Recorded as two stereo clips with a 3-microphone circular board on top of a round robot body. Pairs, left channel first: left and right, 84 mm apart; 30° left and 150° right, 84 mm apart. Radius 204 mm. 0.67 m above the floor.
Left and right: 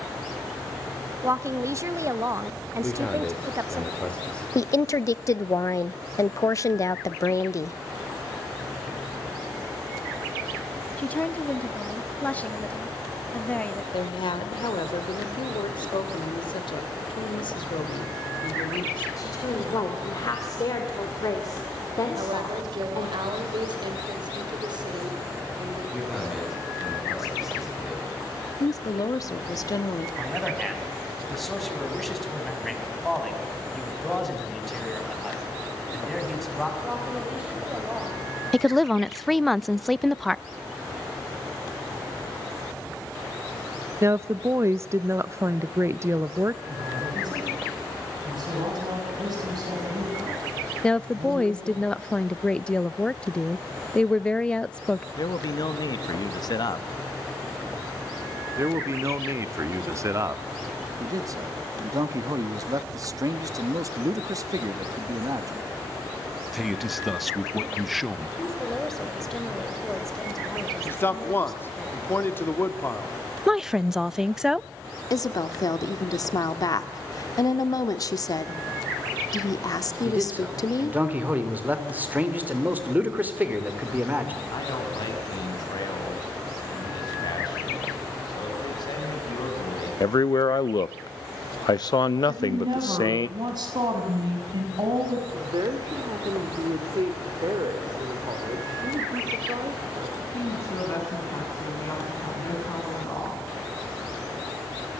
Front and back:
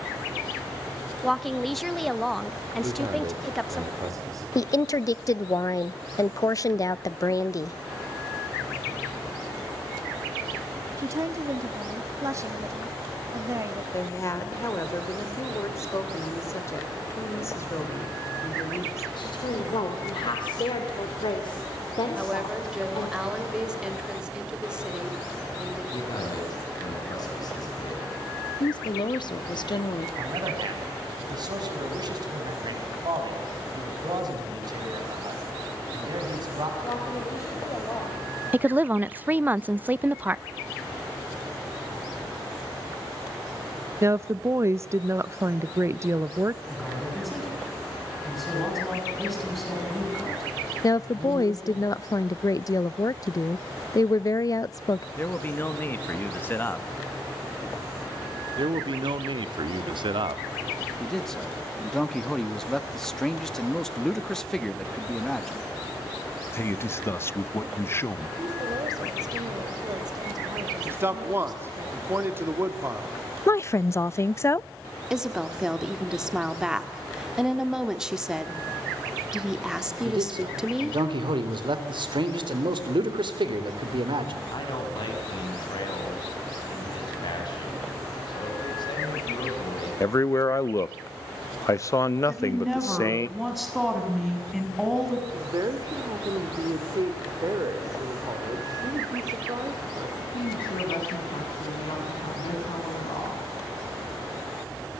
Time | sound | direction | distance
1.2 | a woman speaking | 60° right | 1.2 m
2.8 | a man speaking | 165° left | 2.5 m
4.5 | a woman speaking | 55° left | 0.8 m
11.0 | a woman speaking | 160° left | 1.6 m
13.9 | a woman speaking | 85° left | 3 m
19.2 | a woman speaking | 45° left | 3 m
22.1 | a woman speaking | 70° right | 4 m
25.9 | a man speaking | 5° right | 9 m
28.6 | a woman speaking | 50° left | 1.7 m
30.2 | a man speaking | 175° left | 6 m
36.8 | a woman speaking | 15° right | 5 m
38.5 | a woman speaking | straight behind | 0.5 m
44.0 | a woman speaking | 120° right | 0.7 m
46.7 | a man speaking | 60° right | 9.5 m
50.8 | a woman speaking | 15° left | 0.6 m
55.2 | a man speaking | 90° left | 1.7 m
58.6 | a man speaking | 140° right | 1.5 m
61.0 | a man speaking | 55° right | 1.4 m
66.5 | a man speaking | 5° right | 1.2 m
68.4 | a woman speaking | 175° left | 3.5 m
70.8 | a man speaking | 150° left | 2 m
73.5 | a woman speaking | 10° right | 0.5 m
75.1 | a woman speaking | 130° left | 1.8 m
80.0 | a man speaking | 160° right | 3.5 m
84.5 | a man speaking | 60° left | 6 m
90.0 | a man speaking | 75° left | 0.7 m
92.3 | a woman speaking | 60° right | 6 m
95.3 | a woman speaking | 115° right | 3 m
100.2 | a woman speaking | 35° left | 9.5 m